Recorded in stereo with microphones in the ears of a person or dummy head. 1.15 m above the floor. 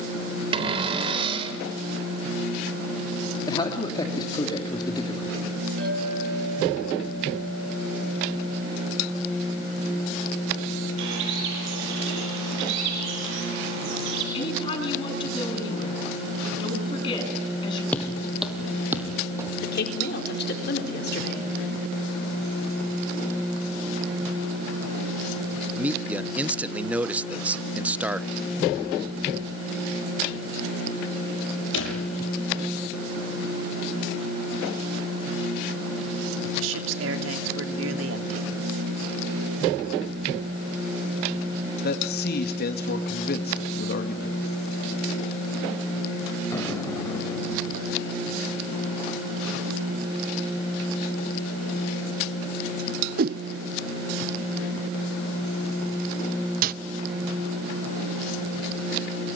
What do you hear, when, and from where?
0.5 s a cupboard door: 30° right (ahead or behind), 3 m
3.5 s a man speaking: 20° left (ahead or behind), 2.5 m
5.8 s a clink: 80° right, 8.5 m
11.0 s a bird: 75° right (ahead or behind), 7.5 m
14.3 s a woman speaking: 30° left (ahead or behind), 9.5 m
17.9 s footsteps: 10° left (ahead or behind), 2 m; by 19.5 s 20° right (ahead or behind), 3.5 m
19.6 s a woman speaking: 60° left (ahead or behind), 4 m
25.8 s a man speaking: 10° right (ahead or behind), 0.7 m
31.7 s a thud: 75° left (ahead or behind), 6 m
36.4 s a man speaking: 75° right (ahead or behind), 2.5 m
41.8 s a man speaking: 55° left (ahead or behind), 1.8 m
46.5 s an explosion: 20° left (ahead or behind), 4.5 m
53.2 s a whoosh: 50° right (ahead or behind), 0.6 m
56.6 s a microwave: 50° right (ahead or behind), 0.6 m